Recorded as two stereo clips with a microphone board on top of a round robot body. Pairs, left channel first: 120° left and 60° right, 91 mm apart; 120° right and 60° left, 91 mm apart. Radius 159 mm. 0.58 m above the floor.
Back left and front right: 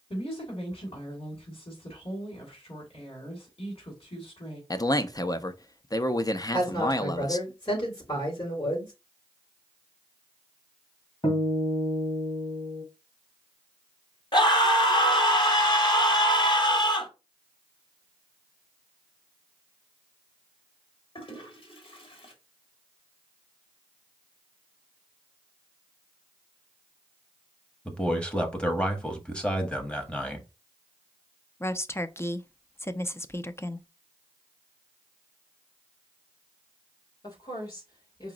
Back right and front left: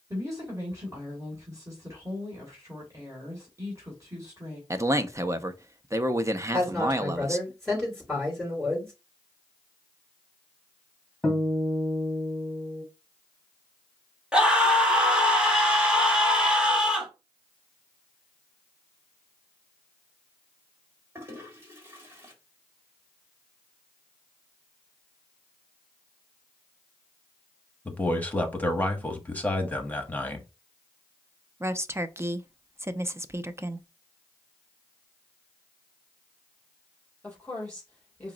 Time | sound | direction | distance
0.1 | a woman speaking | 125° left | 2 m
4.7 | a man speaking | 100° left | 0.6 m
6.5 | a woman speaking | 155° left | 3.5 m
11.2 | a guitar | 155° left | 1.7 m
14.3 | a scream | 140° left | 1.3 m
21.1 | a toilet flushing | 125° left | 1.9 m
27.9 | a man speaking | 175° right | 1.2 m
31.6 | a woman speaking | 90° left | 0.6 m
37.2 | a woman speaking | 165° left | 3.5 m